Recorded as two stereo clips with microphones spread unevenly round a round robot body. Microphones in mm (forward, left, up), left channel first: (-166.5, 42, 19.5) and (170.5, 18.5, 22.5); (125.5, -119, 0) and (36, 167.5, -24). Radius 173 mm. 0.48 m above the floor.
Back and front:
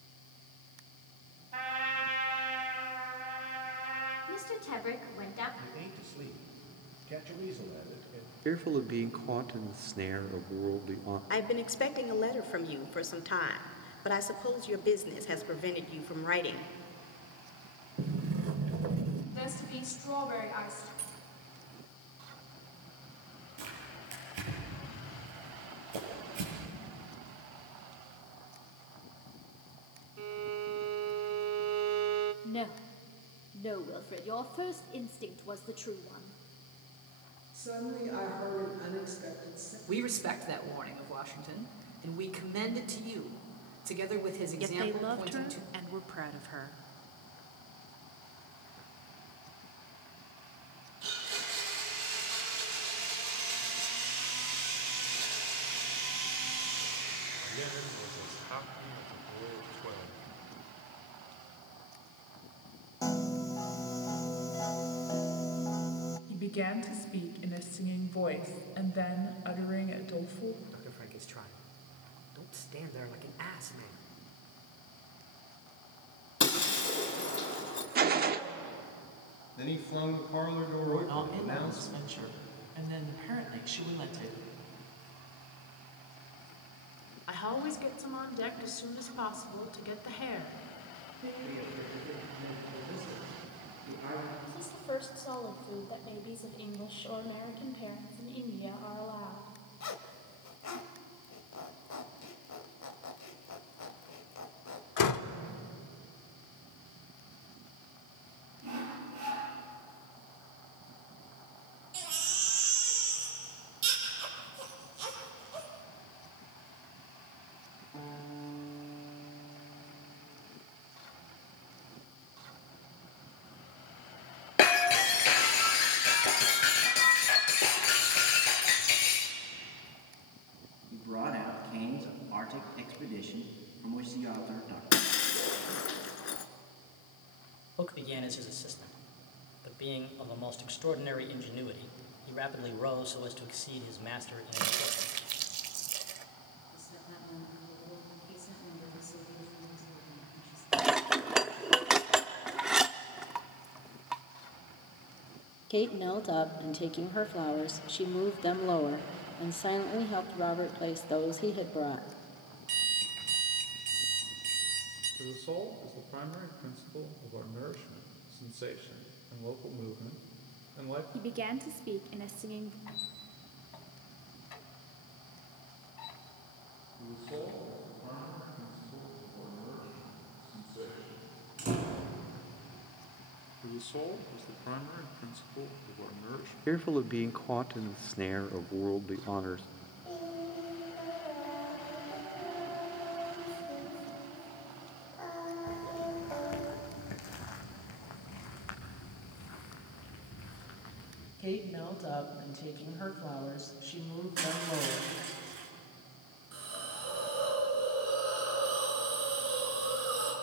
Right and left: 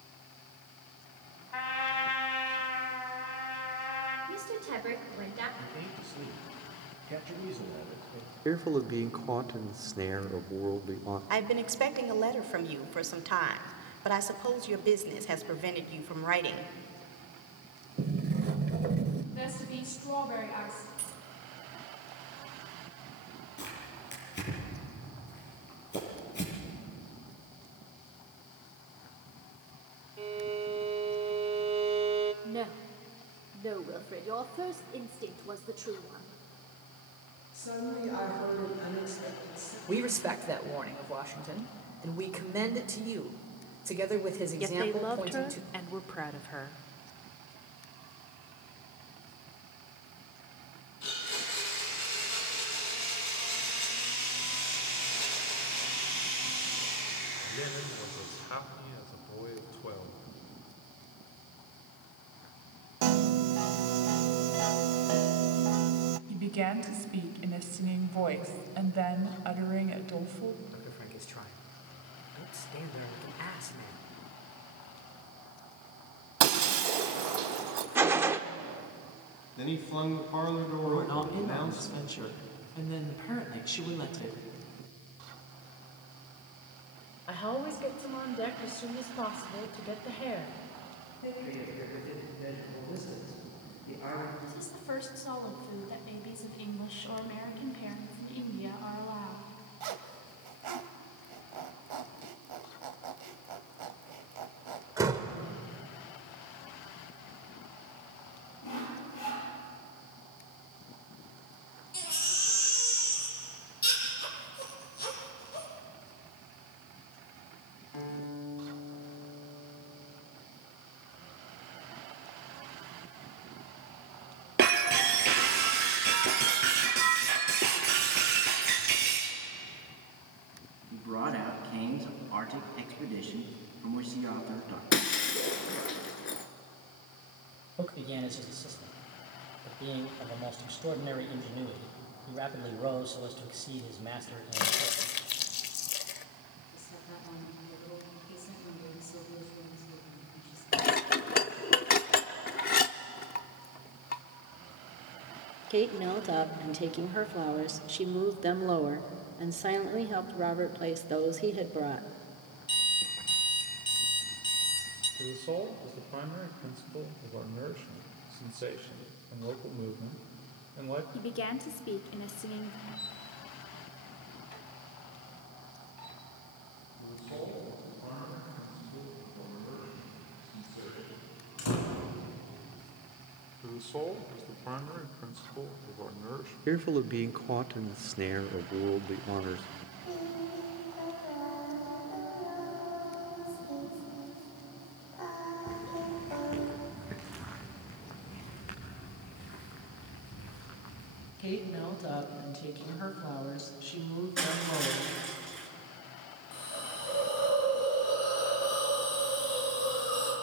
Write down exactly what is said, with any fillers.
Mister Tebrick went down. I came to sleep. Kept a reason at it. Fearful of being caught in the snare of worldly want. I've been expecting a letter from you for some time, but I suppose your business has prevented you from writing. There's to be strawberry ice. No. No, Wilfred, your first instinct was the true one. Suddenly I heard an unexpected sound. We respect that warning of Washington, and we commend it to you, together with his example. Yet they loved pointing her to and were proud of her. Levin was as happy as a boy of twelve. He began to speak in a singing voice, and then, uttering a doleful... Doctor Frank is trying. Don't stand there like an ass, man. Then he flung the parlor door open and announced Spencer, and then apparently she relented. I always get them on deck as soon as possible to get the hair. Is this the first solid food that babies of English or American parents in India are allowed? Brought out Kane's Arctic Expedition, from which the author, Doctor Hooke began as his assistant, but being of a most extraordinary ingenuity, he rapidly rose so as to exceed his master in intelligence. Kate knelt up, and taking her flowers, she moved them lower, and silently helped Robert place those he had brought. For the soul is the primary principle of our nourishment, sensation, and local movement, and life. He began to speak in a singing. For the soul is the primary principle of our nourishment, sensation. For the soul is the primary principle of our nourishment. Fearful of being caught in the snare of worldly honors. Kate knelt up, and taking her flowers, she moved them lower.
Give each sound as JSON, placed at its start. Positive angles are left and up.
{"t": 1.5, "sound": "a trumpet", "azimuth_deg": -75, "distance_m": 4.0}
{"t": 4.3, "sound": "a woman speaking", "azimuth_deg": 150, "distance_m": 1.9}
{"t": 5.6, "sound": "a man speaking", "azimuth_deg": 55, "distance_m": 2.5}
{"t": 8.4, "sound": "a man speaking", "azimuth_deg": 40, "distance_m": 1.2}
{"t": 11.3, "sound": "a woman speaking", "azimuth_deg": 125, "distance_m": 1.3}
{"t": 18.0, "sound": "a sliding door", "azimuth_deg": 50, "distance_m": 1.0}
{"t": 19.3, "sound": "a woman speaking", "azimuth_deg": -145, "distance_m": 3.0}
{"t": 21.0, "sound": "keys jangling", "azimuth_deg": 60, "distance_m": 1.6}
{"t": 23.6, "sound": "tearing paper", "azimuth_deg": -15, "distance_m": 8.5}
{"t": 30.2, "sound": "a violin", "azimuth_deg": 40, "distance_m": 0.9}
{"t": 32.4, "sound": "a woman speaking", "azimuth_deg": 140, "distance_m": 0.8}
{"t": 37.5, "sound": "a woman speaking", "azimuth_deg": -70, "distance_m": 8.0}
{"t": 39.9, "sound": "a man speaking", "azimuth_deg": 30, "distance_m": 1.7}
{"t": 44.6, "sound": "a woman speaking", "azimuth_deg": 15, "distance_m": 1.0}
{"t": 51.0, "sound": "a blender", "azimuth_deg": -40, "distance_m": 9.5}
{"t": 57.4, "sound": "a man speaking", "azimuth_deg": -35, "distance_m": 2.0}
{"t": 63.0, "sound": "a piano", "azimuth_deg": 95, "distance_m": 0.5}
{"t": 66.3, "sound": "a woman speaking", "azimuth_deg": 120, "distance_m": 2.0}
{"t": 70.7, "sound": "a man speaking", "azimuth_deg": -45, "distance_m": 1.9}
{"t": 76.4, "sound": "breaking glass", "azimuth_deg": 115, "distance_m": 4.5}
{"t": 78.0, "sound": "a gunshot", "azimuth_deg": 35, "distance_m": 1.0}
{"t": 79.6, "sound": "a man speaking", "azimuth_deg": -120, "distance_m": 2.5}
{"t": 80.9, "sound": "a woman speaking", "azimuth_deg": 5, "distance_m": 4.0}
{"t": 87.3, "sound": "a woman speaking", "azimuth_deg": -150, "distance_m": 1.7}
{"t": 91.2, "sound": "a man speaking", "azimuth_deg": -65, "distance_m": 8.5}
{"t": 94.4, "sound": "a woman speaking", "azimuth_deg": -110, "distance_m": 2.0}
{"t": 99.8, "sound": "a zipper", "azimuth_deg": 130, "distance_m": 1.7}
{"t": 105.0, "sound": "a door slam", "azimuth_deg": -175, "distance_m": 1.1}
{"t": 108.6, "sound": "sawing", "azimuth_deg": -55, "distance_m": 7.5}
{"t": 111.9, "sound": "a baby crying", "azimuth_deg": -15, "distance_m": 5.5}
{"t": 117.9, "sound": "a guitar", "azimuth_deg": -105, "distance_m": 4.0}
{"t": 124.6, "sound": "breaking glass", "azimuth_deg": 170, "distance_m": 2.0}
{"t": 130.9, "sound": "a man speaking", "azimuth_deg": 60, "distance_m": 4.0}
{"t": 134.9, "sound": "breaking glass", "azimuth_deg": -130, "distance_m": 1.0}
{"t": 137.8, "sound": "a man speaking", "azimuth_deg": -175, "distance_m": 1.7}
{"t": 144.5, "sound": "a crack", "azimuth_deg": -55, "distance_m": 0.9}
{"t": 146.7, "sound": "a woman speaking", "azimuth_deg": -110, "distance_m": 6.0}
{"t": 150.7, "sound": "dishes clattering", "azimuth_deg": -90, "distance_m": 0.5}
{"t": 155.7, "sound": "a woman speaking", "azimuth_deg": 120, "distance_m": 1.0}
{"t": 162.7, "sound": "an alarm clock", "azimuth_deg": 0, "distance_m": 5.5}
{"t": 165.2, "sound": "a man speaking", "azimuth_deg": 50, "distance_m": 1.6}
{"t": 171.1, "sound": "a woman speaking", "azimuth_deg": -55, "distance_m": 0.9}
{"t": 172.9, "sound": "a squeak", "azimuth_deg": -145, "distance_m": 1.5}
{"t": 177.0, "sound": "a man speaking", "azimuth_deg": -80, "distance_m": 8.5}
{"t": 181.6, "sound": "a door slam", "azimuth_deg": -75, "distance_m": 4.0}
{"t": 183.6, "sound": "a man speaking", "azimuth_deg": -175, "distance_m": 1.4}
{"t": 186.7, "sound": "a man speaking", "azimuth_deg": 95, "distance_m": 0.8}
{"t": 190.0, "sound": "singing", "azimuth_deg": -100, "distance_m": 3.5}
{"t": 195.7, "sound": "footsteps", "azimuth_deg": 165, "distance_m": 1.9}
{"t": 201.4, "sound": "a woman speaking", "azimuth_deg": -100, "distance_m": 3.0}
{"t": 204.4, "sound": "crushing", "azimuth_deg": 15, "distance_m": 5.0}
{"t": 206.5, "sound": "a hiss", "azimuth_deg": -55, "distance_m": 6.5}